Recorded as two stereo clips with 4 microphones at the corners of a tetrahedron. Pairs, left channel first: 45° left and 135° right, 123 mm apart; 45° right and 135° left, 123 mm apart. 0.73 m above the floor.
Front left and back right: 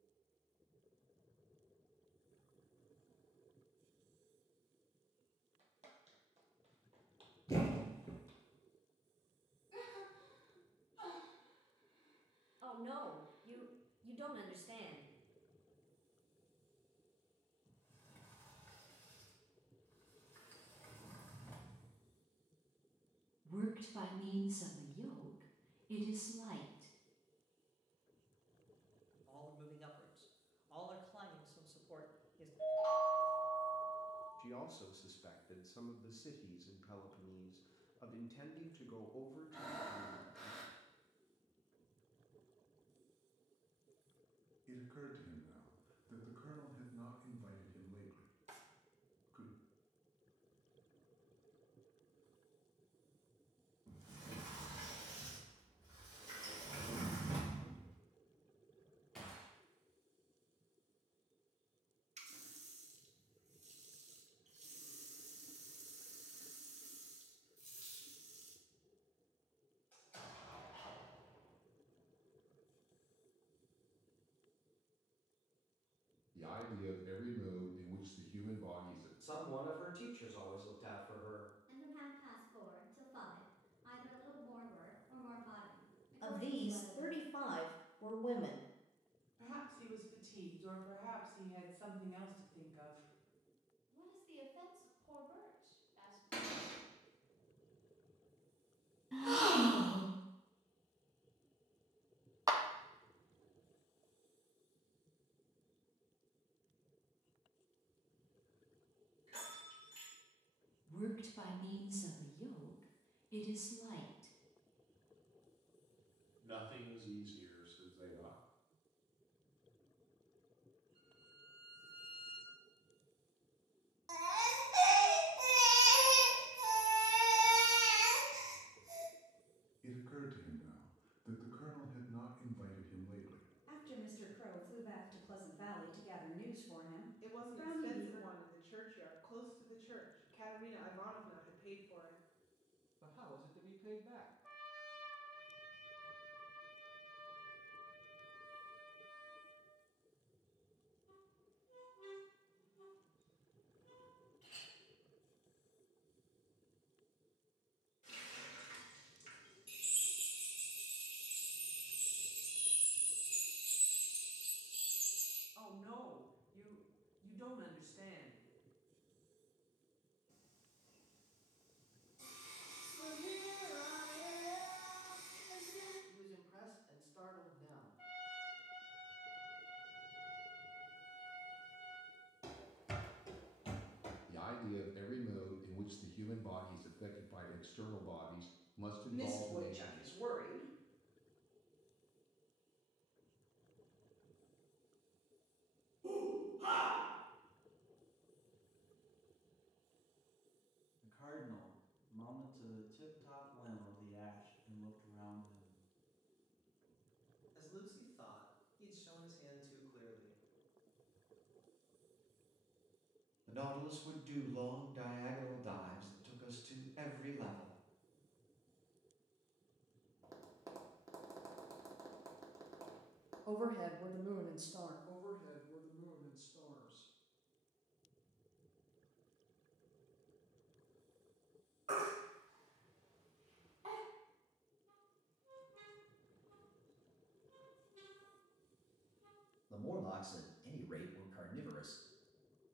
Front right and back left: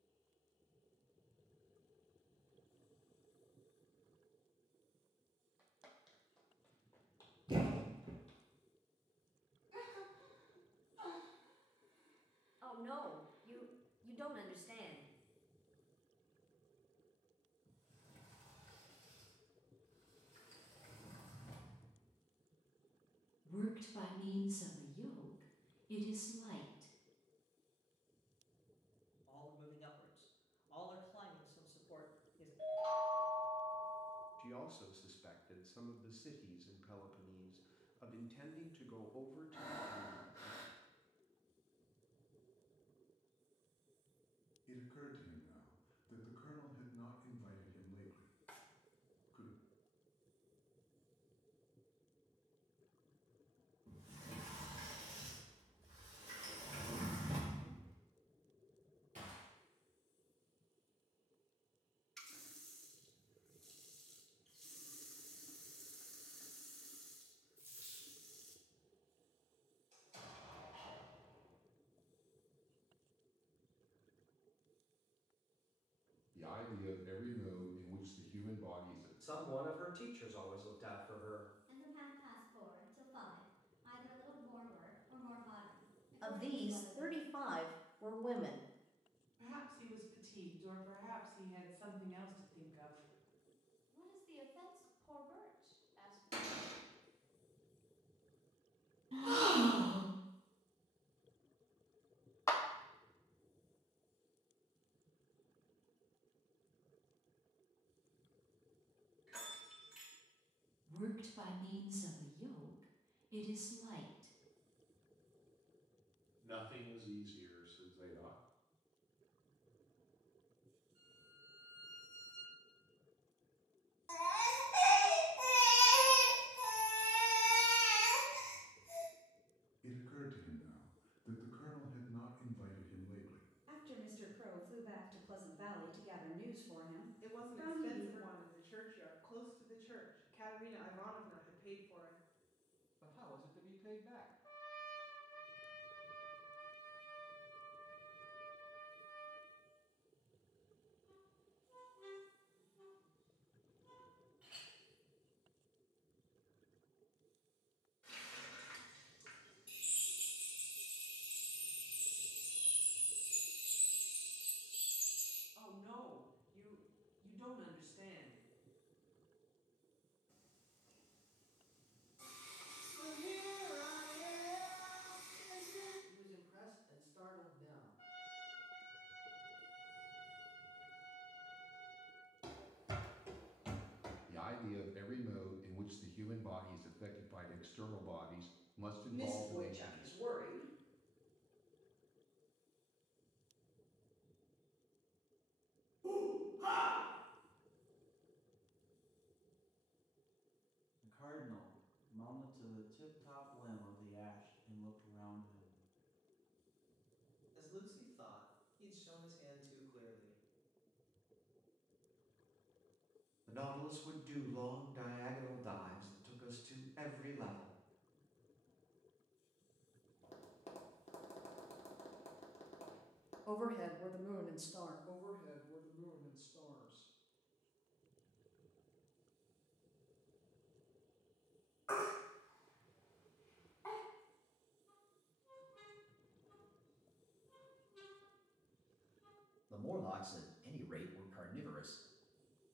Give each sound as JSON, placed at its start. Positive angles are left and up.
{"t": 5.6, "sound": "footsteps", "azimuth_deg": -150, "distance_m": 1.6}
{"t": 7.5, "sound": "a thud", "azimuth_deg": 100, "distance_m": 1.0}
{"t": 9.7, "sound": "a gasp", "azimuth_deg": 95, "distance_m": 1.9}
{"t": 12.6, "sound": "a woman speaking", "azimuth_deg": -150, "distance_m": 0.7}
{"t": 17.6, "sound": "a sliding door", "azimuth_deg": -25, "distance_m": 1.2}
{"t": 23.4, "sound": "a woman speaking", "azimuth_deg": -70, "distance_m": 0.9}
{"t": 29.3, "sound": "a man speaking", "azimuth_deg": -45, "distance_m": 0.8}
{"t": 32.6, "sound": "a chime", "azimuth_deg": 100, "distance_m": 1.2}
{"t": 34.4, "sound": "a man speaking", "azimuth_deg": 25, "distance_m": 0.6}
{"t": 39.5, "sound": "breathing", "azimuth_deg": -40, "distance_m": 0.9}
{"t": 44.7, "sound": "a man speaking", "azimuth_deg": -70, "distance_m": 0.9}
{"t": 48.5, "sound": "a drawer", "azimuth_deg": -120, "distance_m": 0.8}
{"t": 53.9, "sound": "a sliding door", "azimuth_deg": 170, "distance_m": 1.7}
{"t": 59.1, "sound": "a gunshot", "azimuth_deg": 130, "distance_m": 1.3}
{"t": 62.2, "sound": "a running tap", "azimuth_deg": -130, "distance_m": 0.5}
{"t": 67.6, "sound": "a dropped coin", "azimuth_deg": 65, "distance_m": 0.9}
{"t": 69.9, "sound": "an explosion", "azimuth_deg": 120, "distance_m": 1.3}
{"t": 76.3, "sound": "a man speaking", "azimuth_deg": -170, "distance_m": 0.7}
{"t": 79.2, "sound": "a man speaking", "azimuth_deg": 30, "distance_m": 1.8}
{"t": 81.7, "sound": "a woman speaking", "azimuth_deg": 170, "distance_m": 2.0}
{"t": 86.2, "sound": "a woman speaking", "azimuth_deg": 50, "distance_m": 0.8}
{"t": 89.4, "sound": "a woman speaking", "azimuth_deg": 165, "distance_m": 2.0}
{"t": 93.9, "sound": "a woman speaking", "azimuth_deg": -140, "distance_m": 1.4}
{"t": 96.3, "sound": "a cupboard door", "azimuth_deg": 125, "distance_m": 1.8}
{"t": 99.1, "sound": "a gasp", "azimuth_deg": 135, "distance_m": 0.8}
{"t": 102.5, "sound": "a clap", "azimuth_deg": -90, "distance_m": 0.5}
{"t": 109.3, "sound": "a bell", "azimuth_deg": -140, "distance_m": 1.5}
{"t": 110.9, "sound": "a woman speaking", "azimuth_deg": 95, "distance_m": 1.0}
{"t": 116.4, "sound": "a man speaking", "azimuth_deg": -175, "distance_m": 1.5}
{"t": 121.0, "sound": "a violin", "azimuth_deg": -175, "distance_m": 2.0}
{"t": 124.1, "sound": "a baby crying", "azimuth_deg": -100, "distance_m": 0.7}
{"t": 129.8, "sound": "a man speaking", "azimuth_deg": -35, "distance_m": 0.9}
{"t": 133.7, "sound": "a woman speaking", "azimuth_deg": 100, "distance_m": 1.7}
{"t": 137.2, "sound": "a woman speaking", "azimuth_deg": 25, "distance_m": 1.6}
{"t": 143.0, "sound": "a man speaking", "azimuth_deg": -150, "distance_m": 0.8}
{"t": 144.4, "sound": "a trumpet", "azimuth_deg": -40, "distance_m": 0.7}
{"t": 151.1, "sound": "a squeak", "azimuth_deg": 30, "distance_m": 1.1}
{"t": 154.4, "sound": "a clink", "azimuth_deg": 55, "distance_m": 1.6}
{"t": 158.0, "sound": "a running tap", "azimuth_deg": 35, "distance_m": 1.3}
{"t": 159.7, "sound": "a drill", "azimuth_deg": -90, "distance_m": 1.0}
{"t": 165.6, "sound": "a woman speaking", "azimuth_deg": 165, "distance_m": 1.1}
{"t": 170.3, "sound": "singing", "azimuth_deg": 30, "distance_m": 1.2}
{"t": 176.1, "sound": "a man speaking", "azimuth_deg": 140, "distance_m": 1.7}
{"t": 178.0, "sound": "a trumpet", "azimuth_deg": -55, "distance_m": 1.4}
{"t": 182.4, "sound": "running footsteps", "azimuth_deg": 175, "distance_m": 1.0}
{"t": 184.3, "sound": "a man speaking", "azimuth_deg": 60, "distance_m": 0.7}
{"t": 189.1, "sound": "a woman speaking", "azimuth_deg": 140, "distance_m": 1.6}
{"t": 196.0, "sound": "a shout", "azimuth_deg": -165, "distance_m": 1.1}
{"t": 201.0, "sound": "a man speaking", "azimuth_deg": -15, "distance_m": 1.3}
{"t": 207.6, "sound": "a man speaking", "azimuth_deg": 105, "distance_m": 1.4}
{"t": 213.5, "sound": "a man speaking", "azimuth_deg": -155, "distance_m": 1.0}
{"t": 220.2, "sound": "tapping", "azimuth_deg": -70, "distance_m": 0.6}
{"t": 223.5, "sound": "a woman speaking", "azimuth_deg": -135, "distance_m": 0.6}
{"t": 225.1, "sound": "a woman speaking", "azimuth_deg": 0, "distance_m": 1.7}
{"t": 231.9, "sound": "a baby crying", "azimuth_deg": -110, "distance_m": 1.1}
{"t": 234.9, "sound": "a squeak", "azimuth_deg": -135, "distance_m": 1.2}
{"t": 239.7, "sound": "a man speaking", "azimuth_deg": 70, "distance_m": 1.0}